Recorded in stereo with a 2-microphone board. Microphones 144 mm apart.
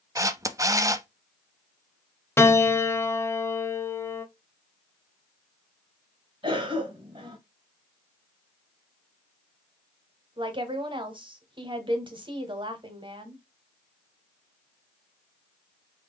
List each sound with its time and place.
0.1 s a camera shutter: 25° right (ahead or behind), 0.5 m
2.4 s a piano: 15° left (ahead or behind), 0.5 m
6.4 s a cough: 35° right (ahead or behind), 1.6 m
10.4 s a woman speaking: 35° right (ahead or behind), 1.2 m